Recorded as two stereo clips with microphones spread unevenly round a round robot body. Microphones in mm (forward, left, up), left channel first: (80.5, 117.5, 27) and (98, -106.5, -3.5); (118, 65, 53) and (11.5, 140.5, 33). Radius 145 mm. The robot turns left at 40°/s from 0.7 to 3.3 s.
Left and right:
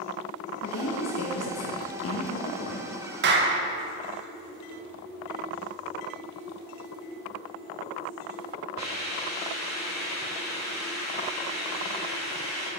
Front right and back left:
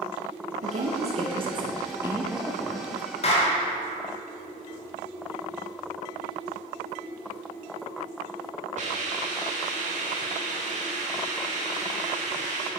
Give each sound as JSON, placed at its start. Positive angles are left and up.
{"t": 0.6, "sound": "a woman speaking", "azimuth_deg": 130, "distance_m": 0.9}
{"t": 3.2, "sound": "a clap", "azimuth_deg": -80, "distance_m": 0.7}
{"t": 8.8, "sound": "a hiss", "azimuth_deg": 125, "distance_m": 1.7}